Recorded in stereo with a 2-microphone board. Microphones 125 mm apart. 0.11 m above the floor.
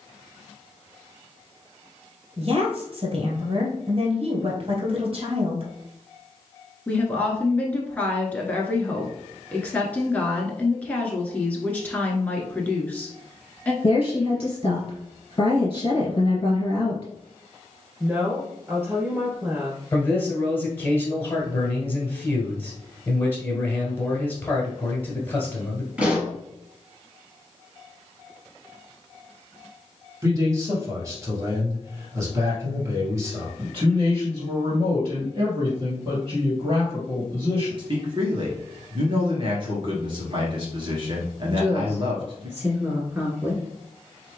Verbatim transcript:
"Yes," said the emperor, and then he wept like a little child. We have often been deprived of every hope, except in God and the casualties which time might produce." And there she had to stop, for I had shut it when I brought her out. "No, I'll tell you my plan." From this arose occasional heart-burnings and feuds, in which Abraham bore his part according to the custom of the Three days sufficed to land us back in the bay we stopped. The two nations were remote in everything but geographical position. "Speak freely. You know the natural goodness of my disposition, and that I loved," said Moore promptly.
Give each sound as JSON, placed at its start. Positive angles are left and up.
{"t": 2.4, "sound": "a woman speaking", "side_deg": -45, "distance_m": 2.0}
{"t": 6.9, "sound": "a woman speaking", "side_deg": 10, "distance_m": 1.3}
{"t": 13.8, "sound": "a woman speaking", "side_deg": 40, "distance_m": 1.5}
{"t": 18.0, "sound": "a woman speaking", "side_deg": -20, "distance_m": 1.5}
{"t": 19.9, "sound": "a man speaking", "side_deg": 20, "distance_m": 1.6}
{"t": 26.0, "sound": "a pop", "side_deg": -10, "distance_m": 2.5}
{"t": 30.2, "sound": "a man speaking", "side_deg": -25, "distance_m": 2.5}
{"t": 33.6, "sound": "a man speaking", "side_deg": -35, "distance_m": 2.5}
{"t": 37.8, "sound": "a man speaking", "side_deg": -40, "distance_m": 1.6}
{"t": 41.5, "sound": "a woman speaking", "side_deg": -20, "distance_m": 1.7}